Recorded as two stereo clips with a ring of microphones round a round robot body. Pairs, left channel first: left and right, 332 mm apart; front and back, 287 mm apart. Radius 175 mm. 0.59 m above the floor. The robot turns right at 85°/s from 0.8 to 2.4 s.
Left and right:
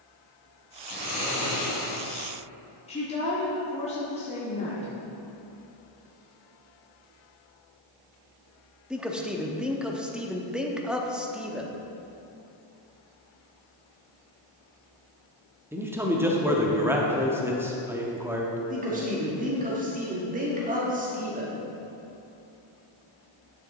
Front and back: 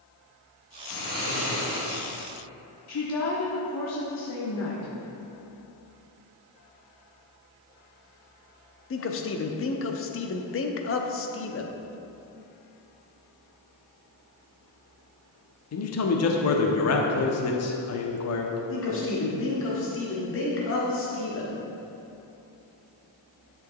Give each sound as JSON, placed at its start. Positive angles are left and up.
{"t": 0.9, "sound": "snoring", "azimuth_deg": -155, "distance_m": 2.5}
{"t": 2.9, "sound": "a woman speaking", "azimuth_deg": 20, "distance_m": 1.4}
{"t": 8.9, "sound": "a man speaking", "azimuth_deg": -5, "distance_m": 0.8}
{"t": 15.7, "sound": "a man speaking", "azimuth_deg": -10, "distance_m": 0.8}
{"t": 18.7, "sound": "a man speaking", "azimuth_deg": -30, "distance_m": 1.3}